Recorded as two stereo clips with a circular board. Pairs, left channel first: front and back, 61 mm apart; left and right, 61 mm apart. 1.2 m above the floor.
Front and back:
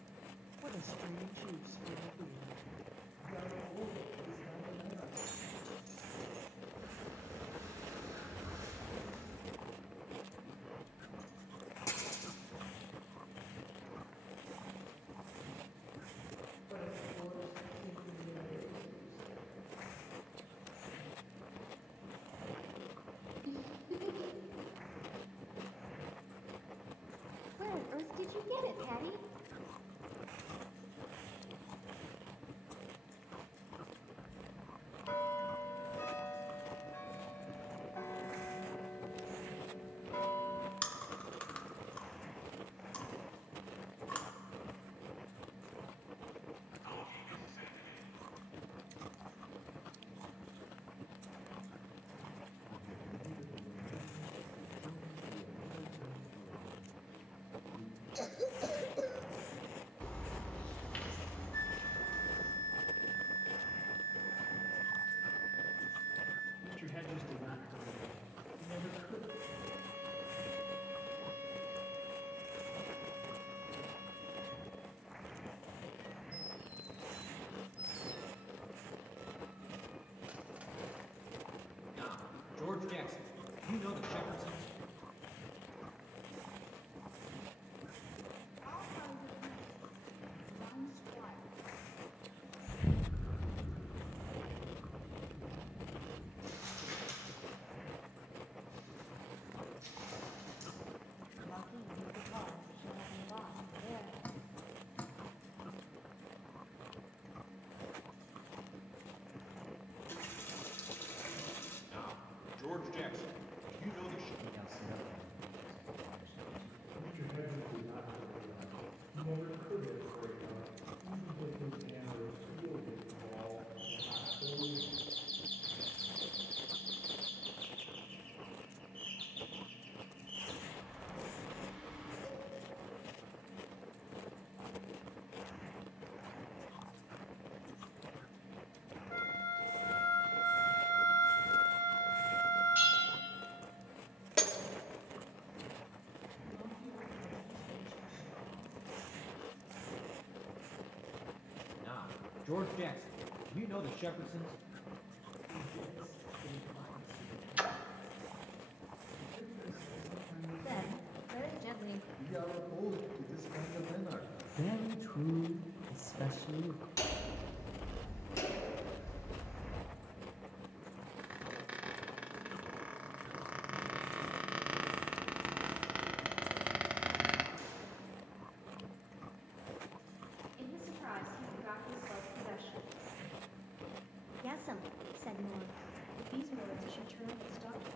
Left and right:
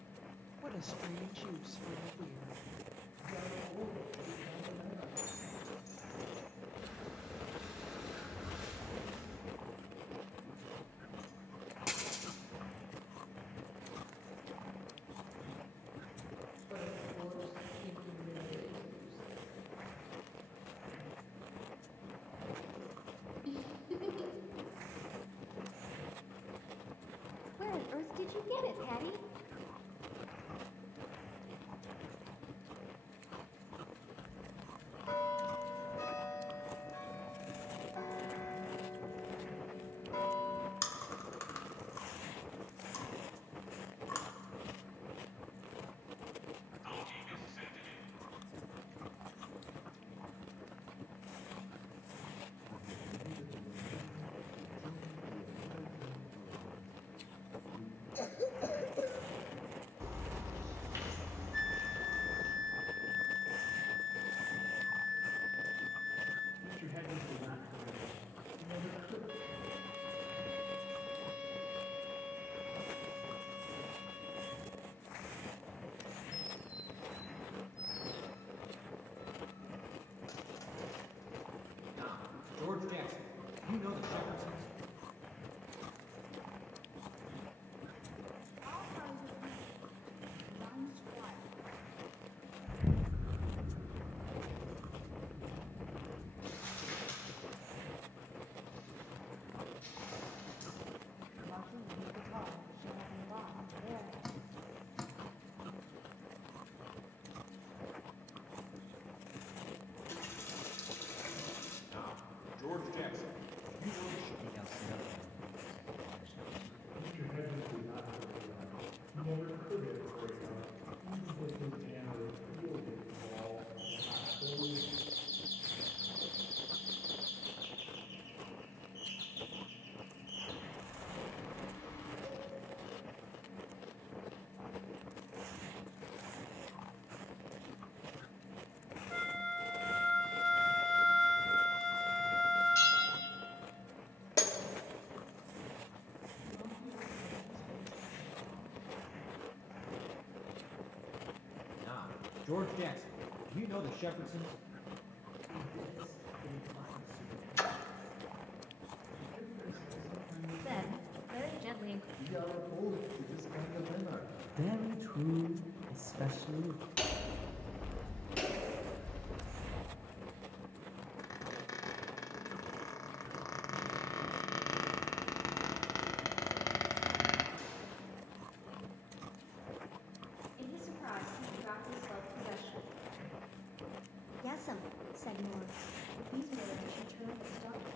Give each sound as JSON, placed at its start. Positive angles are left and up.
{"t": 0.6, "sound": "a woman speaking", "azimuth_deg": -170, "distance_m": 0.6}
{"t": 3.2, "sound": "a man speaking", "azimuth_deg": -80, "distance_m": 7.0}
{"t": 5.2, "sound": "keys jangling", "azimuth_deg": 80, "distance_m": 4.0}
{"t": 6.8, "sound": "breathing", "azimuth_deg": -170, "distance_m": 6.0}
{"t": 10.9, "sound": "a dropped coin", "azimuth_deg": -10, "distance_m": 6.0}
{"t": 16.7, "sound": "a woman speaking", "azimuth_deg": -20, "distance_m": 4.5}
{"t": 23.4, "sound": "a giggle", "azimuth_deg": -160, "distance_m": 2.5}
{"t": 27.6, "sound": "a woman speaking", "azimuth_deg": 135, "distance_m": 0.6}
{"t": 34.2, "sound": "a bell", "azimuth_deg": 50, "distance_m": 0.7}
{"t": 40.8, "sound": "chewing", "azimuth_deg": 65, "distance_m": 1.1}
{"t": 46.8, "sound": "whispering", "azimuth_deg": 0, "distance_m": 3.0}
{"t": 52.7, "sound": "a man speaking", "azimuth_deg": 60, "distance_m": 3.0}
{"t": 58.1, "sound": "a cough", "azimuth_deg": 95, "distance_m": 0.6}
{"t": 60.0, "sound": "a bird", "azimuth_deg": -70, "distance_m": 3.0}
{"t": 61.5, "sound": "a flute", "azimuth_deg": 0, "distance_m": 1.7}
{"t": 66.6, "sound": "a man speaking", "azimuth_deg": -80, "distance_m": 2.5}
{"t": 69.3, "sound": "a violin", "azimuth_deg": -150, "distance_m": 0.7}
{"t": 76.0, "sound": "a squeak", "azimuth_deg": 110, "distance_m": 0.7}
{"t": 82.0, "sound": "a man speaking", "azimuth_deg": -85, "distance_m": 1.4}
{"t": 84.0, "sound": "an explosion", "azimuth_deg": 65, "distance_m": 0.8}
{"t": 88.7, "sound": "a woman speaking", "azimuth_deg": -25, "distance_m": 1.7}
{"t": 92.7, "sound": "an explosion", "azimuth_deg": -60, "distance_m": 0.7}
{"t": 96.4, "sound": "crumpling", "azimuth_deg": 150, "distance_m": 6.0}
{"t": 101.4, "sound": "a woman speaking", "azimuth_deg": -65, "distance_m": 1.5}
{"t": 104.2, "sound": "dripping", "azimuth_deg": 5, "distance_m": 0.7}
{"t": 109.9, "sound": "a running tap", "azimuth_deg": 45, "distance_m": 0.9}
{"t": 111.9, "sound": "a man speaking", "azimuth_deg": 80, "distance_m": 2.0}
{"t": 114.4, "sound": "a man speaking", "azimuth_deg": 165, "distance_m": 1.7}
{"t": 117.0, "sound": "a man speaking", "azimuth_deg": -165, "distance_m": 4.0}
{"t": 123.8, "sound": "a doorbell", "azimuth_deg": -70, "distance_m": 2.5}
{"t": 130.6, "sound": "a bird", "azimuth_deg": 110, "distance_m": 5.0}
{"t": 132.2, "sound": "a cowbell", "azimuth_deg": -80, "distance_m": 6.5}
{"t": 139.1, "sound": "a flute", "azimuth_deg": 5, "distance_m": 1.1}
{"t": 142.8, "sound": "a bell", "azimuth_deg": 125, "distance_m": 1.3}
{"t": 144.4, "sound": "breaking glass", "azimuth_deg": 80, "distance_m": 1.3}
{"t": 146.4, "sound": "a woman speaking", "azimuth_deg": 110, "distance_m": 6.5}
{"t": 151.8, "sound": "a man speaking", "azimuth_deg": 60, "distance_m": 0.6}
{"t": 155.5, "sound": "a man speaking", "azimuth_deg": -45, "distance_m": 3.0}
{"t": 157.6, "sound": "a splash", "azimuth_deg": 120, "distance_m": 0.8}
{"t": 159.3, "sound": "a man speaking", "azimuth_deg": -140, "distance_m": 4.5}
{"t": 160.6, "sound": "a woman speaking", "azimuth_deg": -20, "distance_m": 1.0}
{"t": 162.2, "sound": "a man speaking", "azimuth_deg": 80, "distance_m": 1.8}
{"t": 164.6, "sound": "a man speaking", "azimuth_deg": -45, "distance_m": 0.8}
{"t": 167.0, "sound": "hammering", "azimuth_deg": 20, "distance_m": 4.0}
{"t": 171.2, "sound": "a squeak", "azimuth_deg": 115, "distance_m": 0.5}
{"t": 177.6, "sound": "a pop", "azimuth_deg": 155, "distance_m": 2.5}
{"t": 180.6, "sound": "a woman speaking", "azimuth_deg": 125, "distance_m": 3.5}
{"t": 184.4, "sound": "a woman speaking", "azimuth_deg": 120, "distance_m": 1.0}
{"t": 186.2, "sound": "a woman speaking", "azimuth_deg": -85, "distance_m": 1.8}